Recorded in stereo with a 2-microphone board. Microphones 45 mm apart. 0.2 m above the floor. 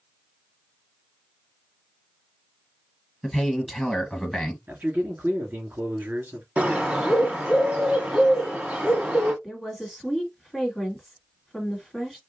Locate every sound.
3.2 s a man speaking: centre (ahead or behind), 1.2 m
4.7 s a man speaking: 45° right (ahead or behind), 2.5 m
6.6 s a bird: 35° right (ahead or behind), 1.3 m
9.4 s a woman speaking: 5° right (ahead or behind), 1.8 m